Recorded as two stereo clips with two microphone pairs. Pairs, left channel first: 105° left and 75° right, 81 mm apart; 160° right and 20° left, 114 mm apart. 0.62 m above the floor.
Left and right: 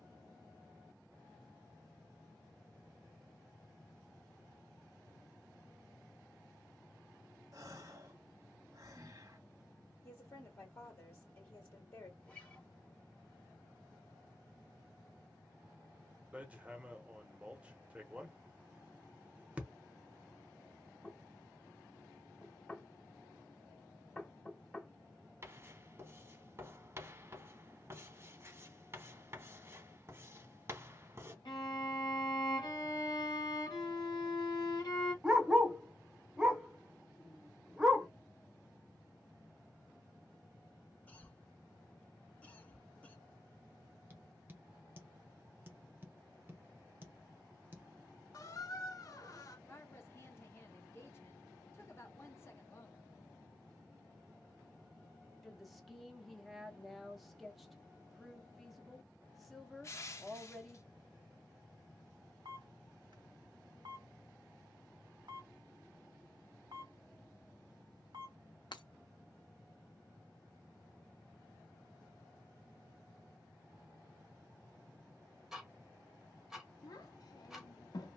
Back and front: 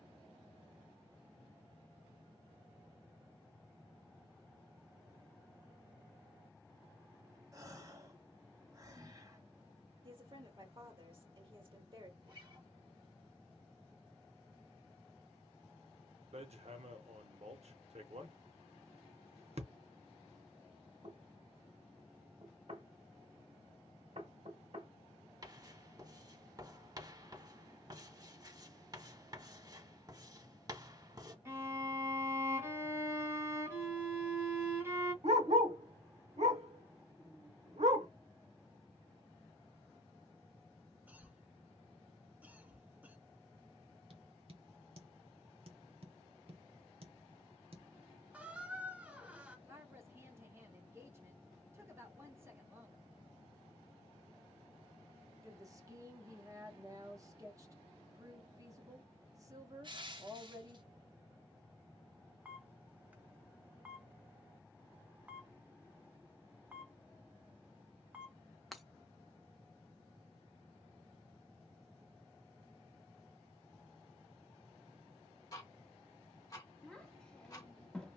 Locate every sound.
7.5 s a gasp: 35° right, 0.8 m
10.0 s a woman speaking: 50° left, 1.9 m
12.2 s a guitar: 35° left, 1.3 m
16.3 s hammering: straight ahead, 0.7 m
21.0 s knocking: 30° left, 1.5 m
25.4 s writing: 25° right, 0.7 m
31.4 s a violin: 80° left, 1.3 m
35.2 s a dog barking: 5° left, 0.9 m
41.1 s a cough: 65° left, 0.7 m
44.1 s tapping: 10° right, 0.9 m
48.3 s a squeak: 90° left, 0.5 m
49.7 s a woman speaking: 70° left, 0.7 m
55.4 s a woman speaking: 15° left, 0.8 m
59.8 s crushing: 55° left, 0.5 m
62.5 s a camera shutter: 55° right, 0.7 m
68.7 s breaking glass: 105° left, 0.6 m
75.5 s ticking: 155° right, 1.1 m
76.8 s a child speaking: 115° left, 0.6 m